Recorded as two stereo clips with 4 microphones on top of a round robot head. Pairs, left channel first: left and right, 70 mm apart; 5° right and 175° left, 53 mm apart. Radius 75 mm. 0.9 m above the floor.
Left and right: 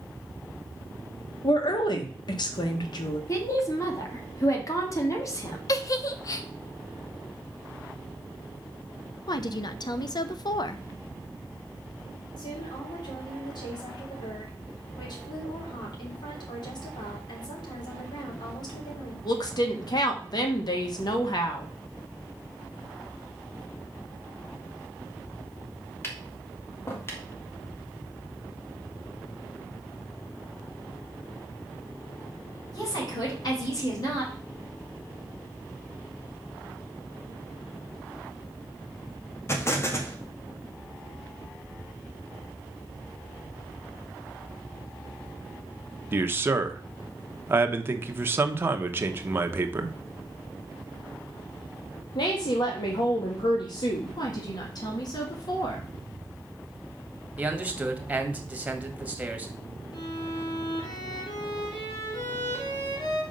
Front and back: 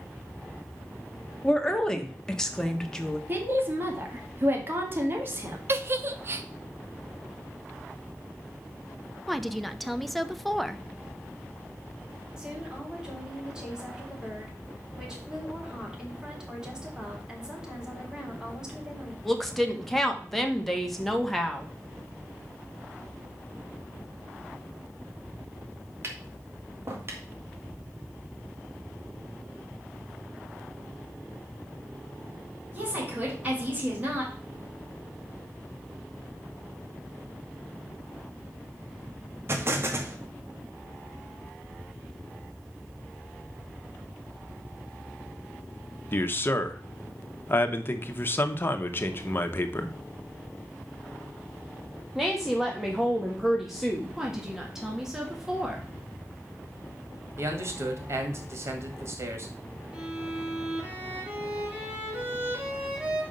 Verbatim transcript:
We're early, exclaimed Julie. Sydney's mother, who had gone to nurse him. Why did you not tell me so before? Soon all were joining in the chase after the bird, which flew more hawk in front or just above, and sometimes on the ground almost within reach. Looks didn't count them days nohow. Yes, I could, as easy as not. Dear sir, I have been thinking for some time of changing my paper. Nancy let me hold him pretty soon. Why did you not tell me so before? He understood and descended the stairs.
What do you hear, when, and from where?
1.4 s a woman speaking: 75° left, 1.4 m
3.3 s a woman speaking: 130° left, 2 m
5.7 s a giggle: 130° left, 0.7 m
9.3 s a woman speaking: 85° left, 0.8 m
12.4 s a woman speaking: 100° left, 3.5 m
19.2 s a woman speaking: 80° left, 1.7 m
26.0 s tapping: 140° left, 2.5 m
32.7 s a woman speaking: 110° left, 4 m
39.5 s an explosion: 140° left, 1.8 m
46.1 s a man speaking: 40° right, 1.0 m
52.1 s a woman speaking: 90° left, 1.3 m
54.2 s a woman speaking: 95° left, 2.0 m
57.4 s a man speaking: 160° right, 1.9 m
59.9 s a violin: 105° left, 3 m